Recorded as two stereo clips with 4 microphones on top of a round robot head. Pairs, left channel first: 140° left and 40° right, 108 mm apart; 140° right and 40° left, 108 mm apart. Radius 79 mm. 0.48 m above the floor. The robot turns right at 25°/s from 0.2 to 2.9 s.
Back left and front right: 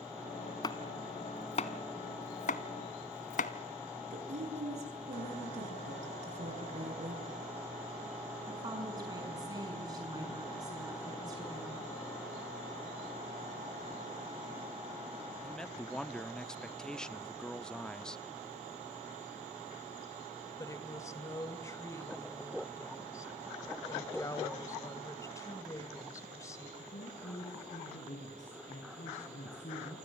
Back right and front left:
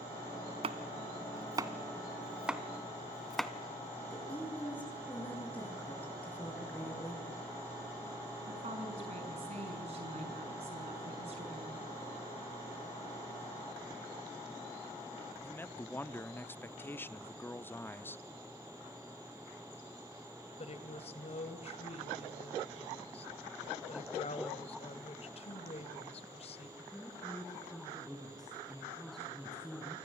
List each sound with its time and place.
0.6 s chopping: 80° left, 1.1 m; by 3.5 s 135° left, 1.1 m
4.0 s a woman speaking: 60° right, 9 m
8.5 s a woman speaking: 15° left, 5.5 m
15.4 s a man speaking: 155° right, 0.7 m
20.6 s a woman speaking: 160° right, 2.5 m
26.8 s a woman speaking: 135° left, 5.5 m